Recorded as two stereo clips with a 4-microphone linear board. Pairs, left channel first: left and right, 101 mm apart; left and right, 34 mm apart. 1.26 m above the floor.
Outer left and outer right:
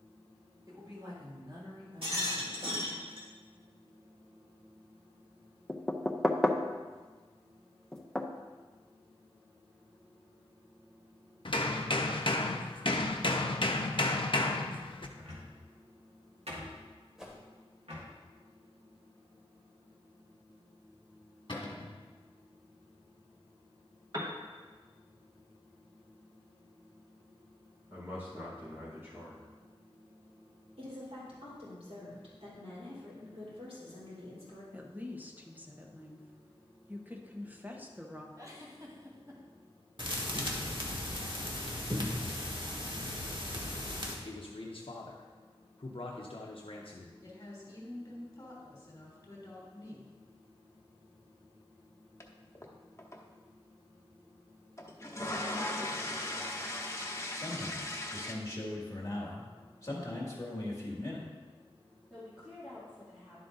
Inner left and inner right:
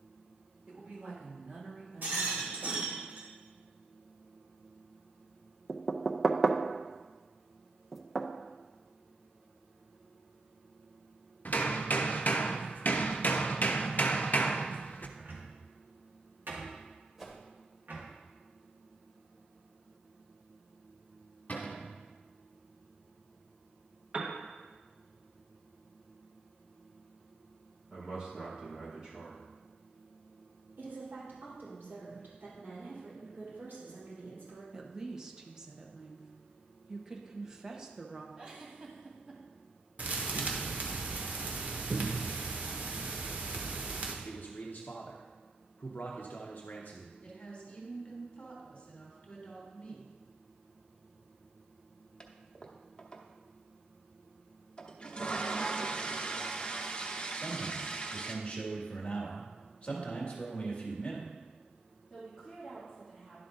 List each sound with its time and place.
0.7 s a woman speaking: 40° right (ahead or behind), 4 m; by 2.6 s 50° right (ahead or behind), 3 m
2.0 s a rattle: 60° right (ahead or behind), 1.9 m
5.7 s knocking: 5° left (ahead or behind), 0.6 m
11.4 s hammering: 55° left (ahead or behind), 0.7 m
15.2 s a cupboard door: 80° right, 2.0 m
17.2 s a whoosh: 5° right (ahead or behind), 1.8 m
21.5 s a cupboard door: 50° left (ahead or behind), 1.6 m
24.1 s a piano: 40° right (ahead or behind), 1.2 m
27.9 s a man speaking: 20° right (ahead or behind), 4.5 m
30.8 s a woman speaking: 80° right, 4 m
34.7 s a woman speaking: 15° right (ahead or behind), 0.9 m
38.4 s a giggle: 35° right (ahead or behind), 1.8 m
40.0 s a thud: 50° right (ahead or behind), 1.3 m
44.2 s a man speaking: 60° left (ahead or behind), 0.7 m
47.2 s a woman speaking: 35° left (ahead or behind), 3.5 m
52.2 s a toilet flushing: 30° left (ahead or behind), 0.8 m
57.3 s a man speaking: 35° left (ahead or behind), 2 m
62.1 s a woman speaking: 10° right (ahead or behind), 2.5 m